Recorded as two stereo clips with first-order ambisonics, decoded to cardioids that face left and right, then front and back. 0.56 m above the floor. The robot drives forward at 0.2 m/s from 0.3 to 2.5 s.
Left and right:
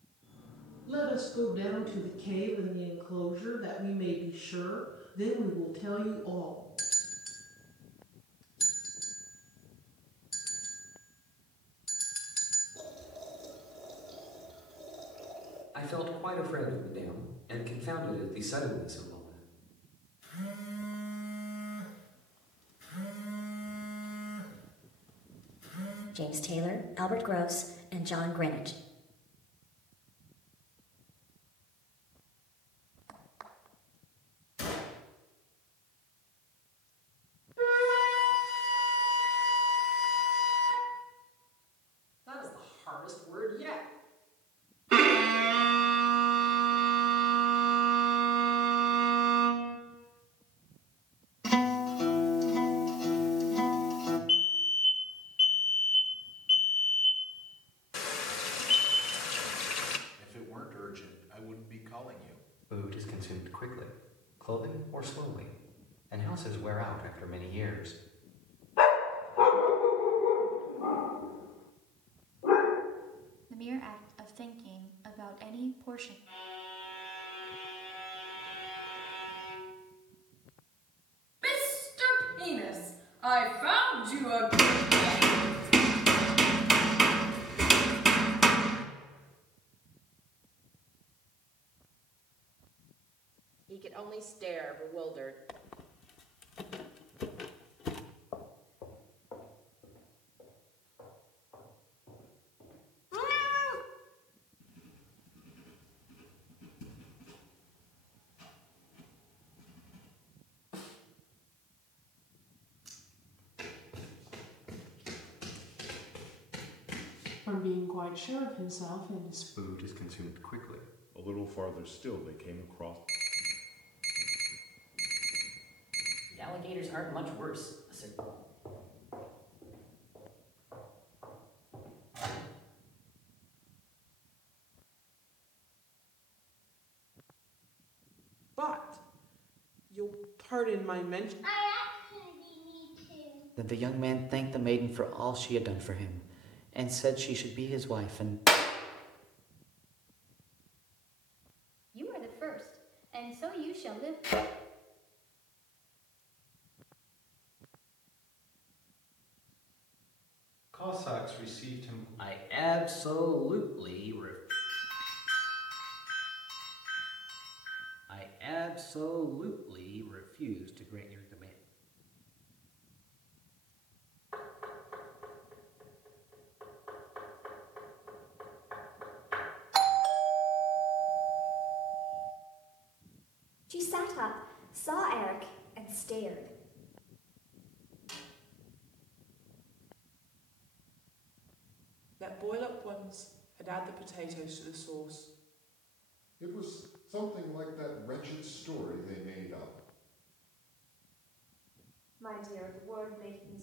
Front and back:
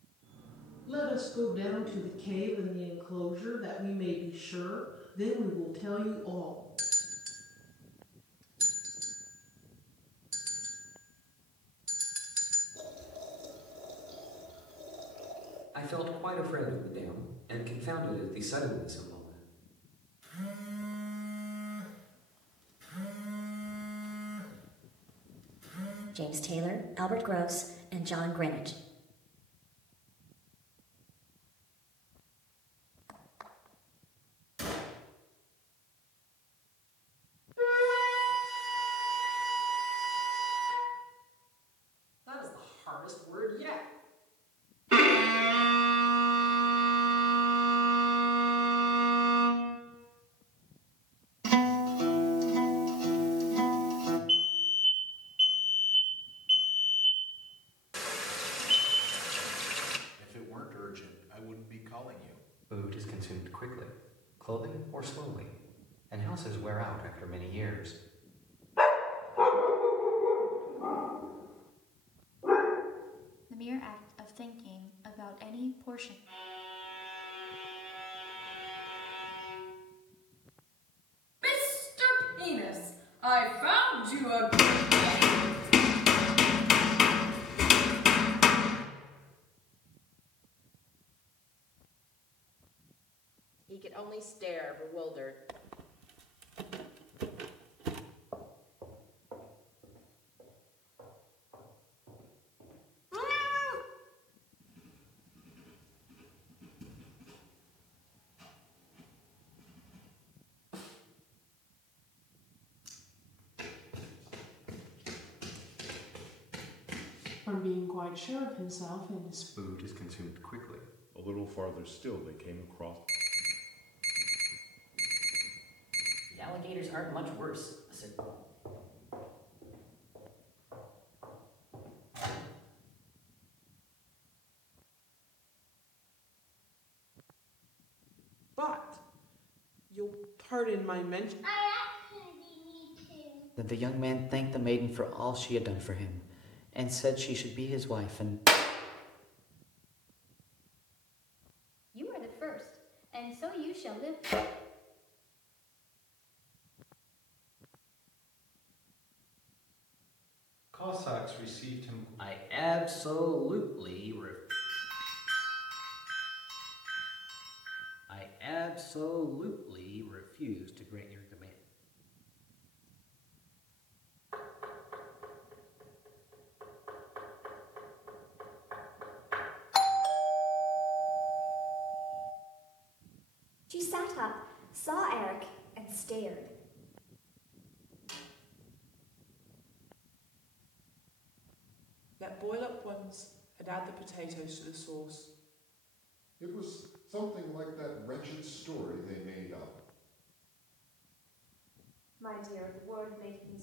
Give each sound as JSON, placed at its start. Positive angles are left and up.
{"t": 0.9, "sound": "a woman speaking", "azimuth_deg": 110, "distance_m": 3.5}
{"t": 6.8, "sound": "a bell", "azimuth_deg": 160, "distance_m": 1.2}
{"t": 12.8, "sound": "boiling", "azimuth_deg": -175, "distance_m": 2.0}
{"t": 15.7, "sound": "a man speaking", "azimuth_deg": 160, "distance_m": 3.5}
{"t": 20.2, "sound": "a phone buzzing", "azimuth_deg": 125, "distance_m": 2.5}
{"t": 26.1, "sound": "a woman speaking", "azimuth_deg": 125, "distance_m": 1.0}
{"t": 33.1, "sound": "a crack", "azimuth_deg": -125, "distance_m": 1.0}
{"t": 34.6, "sound": "a gunshot", "azimuth_deg": 125, "distance_m": 1.9}
{"t": 37.6, "sound": "a flute", "azimuth_deg": 120, "distance_m": 3.5}
{"t": 42.3, "sound": "a woman speaking", "azimuth_deg": -170, "distance_m": 4.0}
{"t": 44.9, "sound": "a violin", "azimuth_deg": -140, "distance_m": 1.4}
{"t": 51.4, "sound": "a guitar", "azimuth_deg": 165, "distance_m": 0.9}
{"t": 54.3, "sound": "a fire alarm", "azimuth_deg": 120, "distance_m": 2.0}
{"t": 57.9, "sound": "a running tap", "azimuth_deg": 120, "distance_m": 1.0}
{"t": 60.2, "sound": "a man speaking", "azimuth_deg": 170, "distance_m": 3.0}
{"t": 62.7, "sound": "a man speaking", "azimuth_deg": 135, "distance_m": 3.0}
{"t": 68.8, "sound": "a dog barking", "azimuth_deg": 85, "distance_m": 0.8}
{"t": 73.5, "sound": "a woman speaking", "azimuth_deg": -60, "distance_m": 0.9}
{"t": 76.3, "sound": "a violin", "azimuth_deg": 140, "distance_m": 4.0}
{"t": 81.4, "sound": "a shout", "azimuth_deg": -155, "distance_m": 3.0}
{"t": 84.5, "sound": "hammering", "azimuth_deg": -10, "distance_m": 0.8}
{"t": 93.7, "sound": "a woman speaking", "azimuth_deg": -155, "distance_m": 1.1}
{"t": 95.5, "sound": "a squeak", "azimuth_deg": 150, "distance_m": 0.5}
{"t": 98.3, "sound": "footsteps", "azimuth_deg": 120, "distance_m": 1.2}
{"t": 103.1, "sound": "a cat meowing", "azimuth_deg": 95, "distance_m": 1.1}
{"t": 104.6, "sound": "writing", "azimuth_deg": 125, "distance_m": 5.5}
{"t": 110.7, "sound": "a snare drum", "azimuth_deg": 135, "distance_m": 2.5}
{"t": 112.8, "sound": "footsteps", "azimuth_deg": -170, "distance_m": 4.0}
{"t": 117.5, "sound": "a woman speaking", "azimuth_deg": 105, "distance_m": 4.0}
{"t": 119.6, "sound": "a man speaking", "azimuth_deg": 110, "distance_m": 2.0}
{"t": 121.2, "sound": "a man speaking", "azimuth_deg": 135, "distance_m": 0.7}
{"t": 123.1, "sound": "an alarm", "azimuth_deg": 180, "distance_m": 1.6}
{"t": 126.3, "sound": "a man speaking", "azimuth_deg": 170, "distance_m": 4.0}
{"t": 128.2, "sound": "footsteps", "azimuth_deg": -175, "distance_m": 2.0}
{"t": 132.1, "sound": "a microwave", "azimuth_deg": -160, "distance_m": 2.5}
{"t": 138.6, "sound": "a woman speaking", "azimuth_deg": -150, "distance_m": 1.1}
{"t": 141.4, "sound": "a child speaking", "azimuth_deg": 135, "distance_m": 2.5}
{"t": 143.6, "sound": "a man speaking", "azimuth_deg": -95, "distance_m": 0.7}
{"t": 148.5, "sound": "a clap", "azimuth_deg": 165, "distance_m": 1.1}
{"t": 151.9, "sound": "a woman speaking", "azimuth_deg": -100, "distance_m": 1.1}
{"t": 154.2, "sound": "a thud", "azimuth_deg": 100, "distance_m": 1.9}
{"t": 160.7, "sound": "a man speaking", "azimuth_deg": 165, "distance_m": 3.0}
{"t": 162.2, "sound": "a man speaking", "azimuth_deg": 105, "distance_m": 1.5}
{"t": 164.5, "sound": "a doorbell", "azimuth_deg": 125, "distance_m": 4.5}
{"t": 168.1, "sound": "a man speaking", "azimuth_deg": -80, "distance_m": 1.2}
{"t": 174.3, "sound": "knocking", "azimuth_deg": 170, "distance_m": 4.5}
{"t": 179.7, "sound": "a doorbell", "azimuth_deg": -65, "distance_m": 1.1}
{"t": 183.7, "sound": "a woman speaking", "azimuth_deg": 140, "distance_m": 1.8}
{"t": 188.1, "sound": "a snare drum", "azimuth_deg": 180, "distance_m": 4.5}
{"t": 192.2, "sound": "a woman speaking", "azimuth_deg": -150, "distance_m": 1.2}
{"t": 196.4, "sound": "a man speaking", "azimuth_deg": 125, "distance_m": 1.9}
{"t": 202.2, "sound": "a woman speaking", "azimuth_deg": -155, "distance_m": 5.0}